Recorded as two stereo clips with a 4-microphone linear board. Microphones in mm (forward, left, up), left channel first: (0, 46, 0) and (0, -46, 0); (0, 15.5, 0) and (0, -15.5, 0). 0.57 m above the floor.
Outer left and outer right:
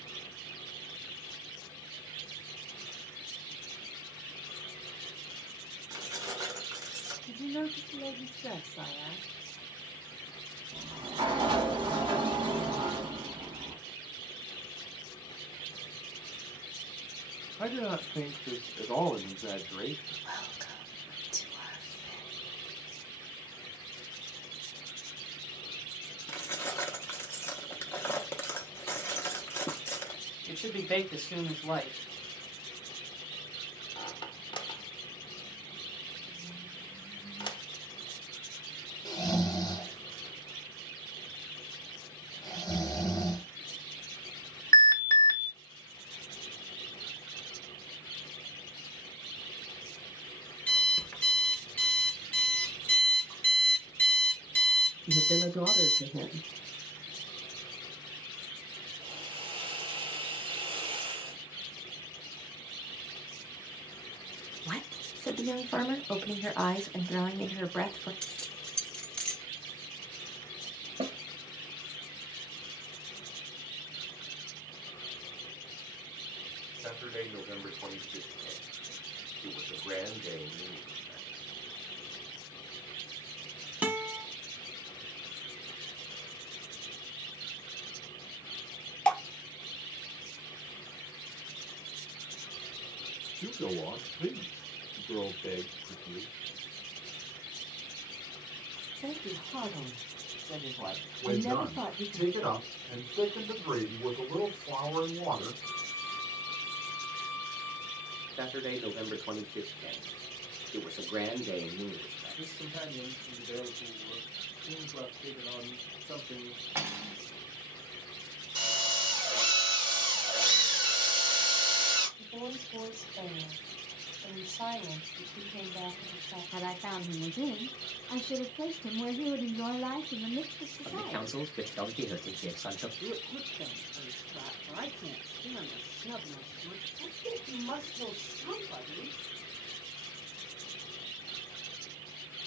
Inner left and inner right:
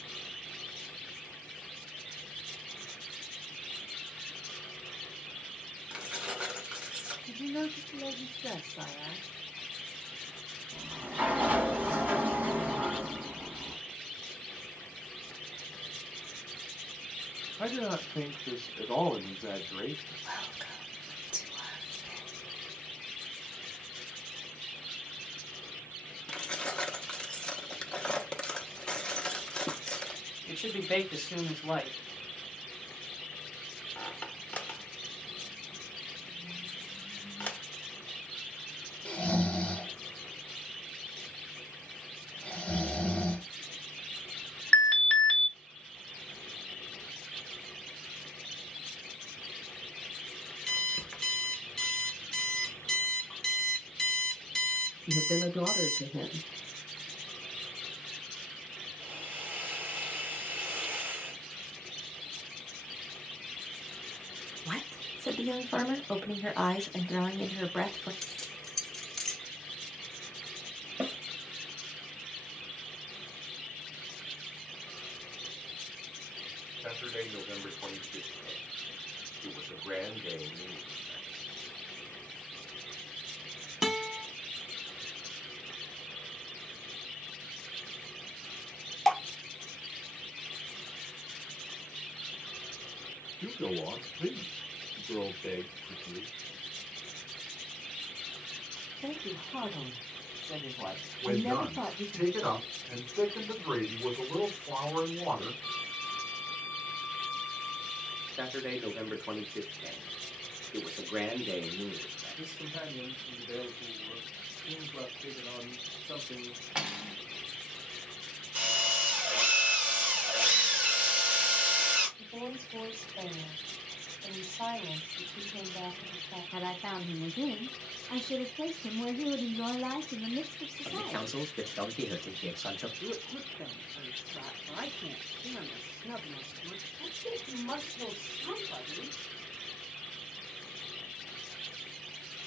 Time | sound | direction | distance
5.9 | keys jangling | 40° right (ahead or behind) | 1.0 m
7.3 | a woman speaking | 25° left (ahead or behind) | 0.8 m
10.7 | a sliding door | 60° right (ahead or behind) | 1.0 m
17.6 | a man speaking | 15° left (ahead or behind) | 0.6 m
20.2 | whispering | 35° right (ahead or behind) | 1.4 m
26.3 | keys jangling | 25° left (ahead or behind) | 0.6 m
30.5 | a man speaking | 15° left (ahead or behind) | 1.1 m
34.0 | a squeak | 60° left (ahead or behind) | 0.8 m
39.0 | snoring | 45° left (ahead or behind) | 0.7 m
44.7 | an alarm | 35° left (ahead or behind) | 0.6 m
50.7 | an alarm clock | 15° left (ahead or behind) | 0.7 m
55.1 | a woman speaking | 15° right (ahead or behind) | 0.7 m
59.0 | a hiss | 65° right (ahead or behind) | 1.4 m
64.7 | a woman speaking | 10° left (ahead or behind) | 0.7 m
68.2 | keys jangling | 10° left (ahead or behind) | 0.7 m
71.0 | a snare drum | 80° right | 0.8 m
76.8 | a man speaking | 15° right (ahead or behind) | 1.4 m
83.8 | a guitar | 15° right (ahead or behind) | 0.6 m
89.0 | dripping | 10° left (ahead or behind) | 0.7 m
93.4 | a man speaking | 30° left (ahead or behind) | 0.9 m
99.0 | a man speaking | centre (ahead or behind) | 1.6 m
101.2 | a man speaking | 55° right (ahead or behind) | 2.5 m
105.6 | a violin | 35° right (ahead or behind) | 1.9 m
108.4 | a man speaking | 30° right (ahead or behind) | 1.0 m
112.4 | a man speaking | 25° right (ahead or behind) | 1.3 m
116.8 | cutlery clinking | 25° right (ahead or behind) | 0.7 m
118.5 | a drill | 55° right (ahead or behind) | 1.8 m
122.2 | a woman speaking | 50° right (ahead or behind) | 2.5 m
126.5 | a woman speaking | 15° left (ahead or behind) | 0.6 m
130.8 | a man speaking | 5° left (ahead or behind) | 0.7 m
133.0 | a woman speaking | 35° right (ahead or behind) | 0.9 m
137.0 | a woman speaking | 30° right (ahead or behind) | 2 m